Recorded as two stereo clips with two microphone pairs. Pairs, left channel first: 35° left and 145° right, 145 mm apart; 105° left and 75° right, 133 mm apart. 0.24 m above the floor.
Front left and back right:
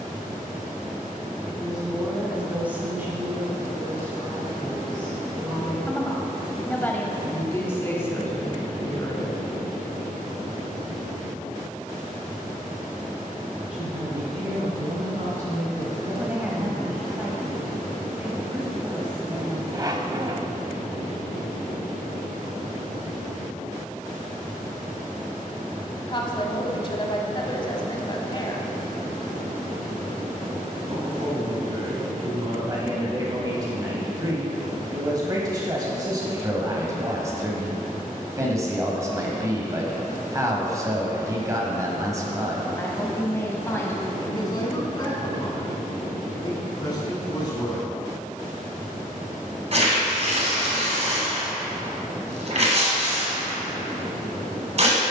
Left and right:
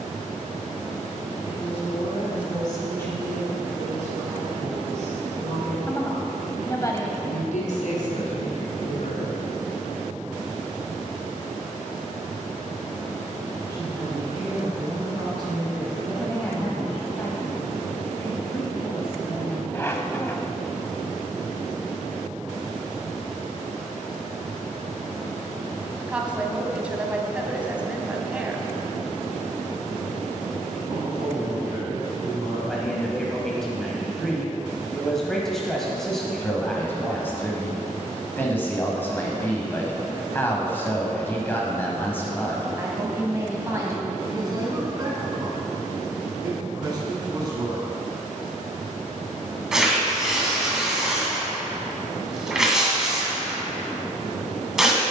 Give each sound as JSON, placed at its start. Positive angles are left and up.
{"t": 1.5, "sound": "a woman speaking", "azimuth_deg": 130, "distance_m": 3.0}
{"t": 5.9, "sound": "a woman speaking", "azimuth_deg": 90, "distance_m": 1.0}
{"t": 7.3, "sound": "a woman speaking", "azimuth_deg": 110, "distance_m": 2.5}
{"t": 13.7, "sound": "a woman speaking", "azimuth_deg": -130, "distance_m": 3.5}
{"t": 16.2, "sound": "a woman speaking", "azimuth_deg": 150, "distance_m": 1.0}
{"t": 19.7, "sound": "a squeak", "azimuth_deg": 165, "distance_m": 0.5}
{"t": 26.1, "sound": "a woman speaking", "azimuth_deg": 0, "distance_m": 1.2}
{"t": 30.9, "sound": "a man speaking", "azimuth_deg": -105, "distance_m": 2.0}
{"t": 32.7, "sound": "a man speaking", "azimuth_deg": -170, "distance_m": 1.1}
{"t": 36.4, "sound": "a man speaking", "azimuth_deg": 165, "distance_m": 1.5}
{"t": 42.8, "sound": "a woman speaking", "azimuth_deg": -20, "distance_m": 1.6}
{"t": 44.2, "sound": "a man speaking", "azimuth_deg": -20, "distance_m": 2.5}
{"t": 49.7, "sound": "tearing paper", "azimuth_deg": -160, "distance_m": 2.0}